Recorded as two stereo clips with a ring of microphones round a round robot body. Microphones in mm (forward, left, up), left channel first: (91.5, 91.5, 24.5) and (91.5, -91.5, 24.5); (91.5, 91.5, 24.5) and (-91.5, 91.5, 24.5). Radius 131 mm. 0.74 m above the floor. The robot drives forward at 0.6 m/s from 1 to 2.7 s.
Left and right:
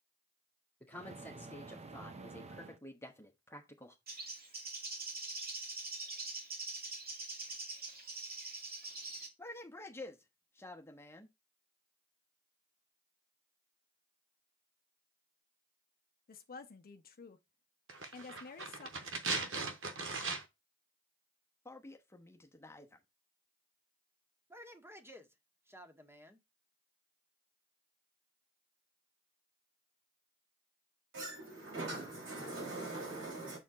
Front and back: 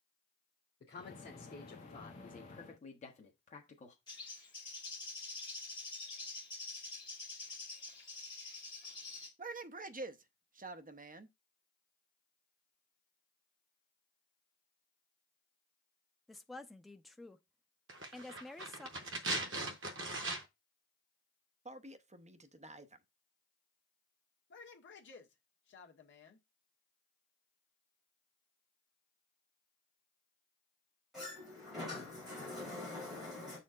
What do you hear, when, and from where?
0.8 s a man speaking: 10° left, 2 m; by 4.0 s 20° left, 1.2 m
4.1 s a bird: 70° right, 2 m
9.4 s a man speaking: 165° left, 0.7 m
16.3 s a woman speaking: 90° left, 0.6 m
17.9 s tearing paper: 135° right, 0.6 m
21.6 s a man speaking: 160° left, 0.7 m
24.5 s a man speaking: 15° right, 1.5 m
31.1 s a sliding door: 90° right, 4.5 m